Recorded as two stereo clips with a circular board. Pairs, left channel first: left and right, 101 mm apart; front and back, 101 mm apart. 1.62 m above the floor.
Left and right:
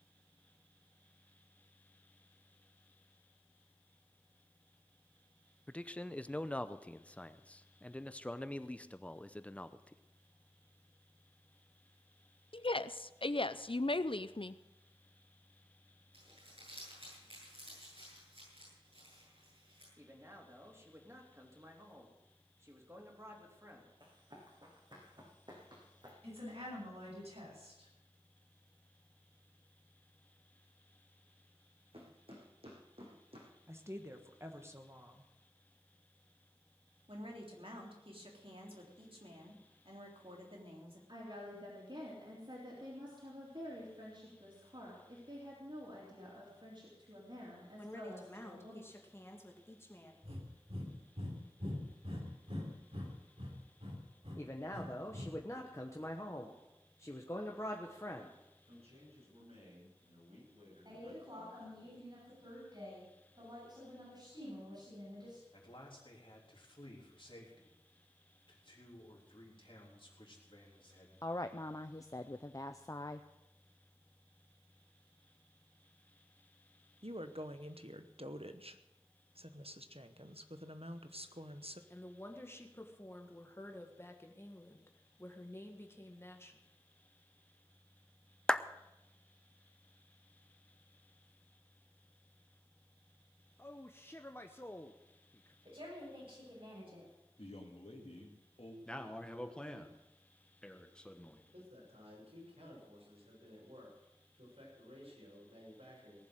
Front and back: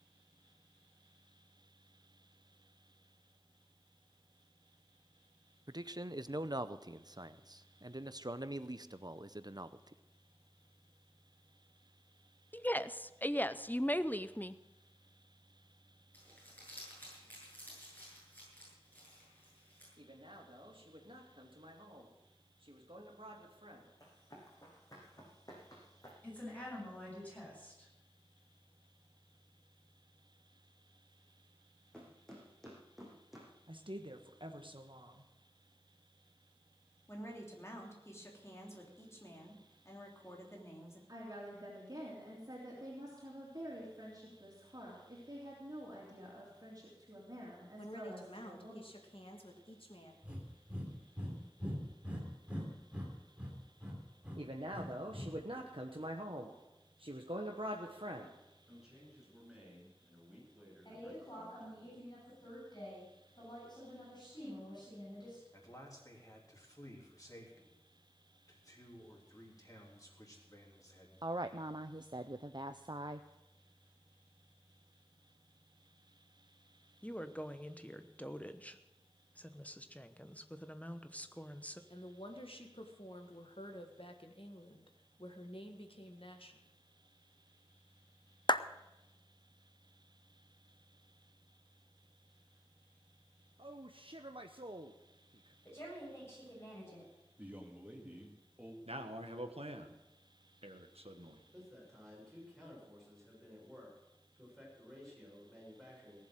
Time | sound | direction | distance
5.7 | a man speaking | 165° left | 0.6 m
12.5 | a woman speaking | 70° left | 0.6 m
16.1 | crumpling | 70° right | 8.5 m
20.0 | a man speaking | 155° right | 3 m
24.0 | running footsteps | 55° right | 5.5 m
26.2 | a woman speaking | 75° right | 8.5 m
31.9 | footsteps | 80° right | 5 m
33.7 | a woman speaking | 150° right | 1.2 m
37.1 | a woman speaking | 60° right | 3.5 m
41.1 | a woman speaking | 125° right | 3.5 m
47.8 | a woman speaking | 25° left | 2.5 m
50.2 | breathing | 100° right | 3 m
54.4 | a man speaking | 150° left | 1.2 m
58.7 | a man speaking | 95° right | 10 m
60.9 | a woman speaking | 45° right | 7.5 m
65.5 | a man speaking | 55° left | 3.5 m
71.2 | a woman speaking | 145° left | 0.5 m
77.0 | a woman speaking | 75° right | 1.0 m
81.9 | a woman speaking | 25° left | 1.7 m
88.5 | a clap | 10° left | 0.5 m
93.6 | a man speaking | 155° left | 0.8 m
95.7 | a woman speaking | 65° right | 7.5 m
97.4 | a man speaking | 105° left | 2.5 m
98.8 | a man speaking | 170° left | 1.5 m
101.5 | a man speaking | 85° right | 6.5 m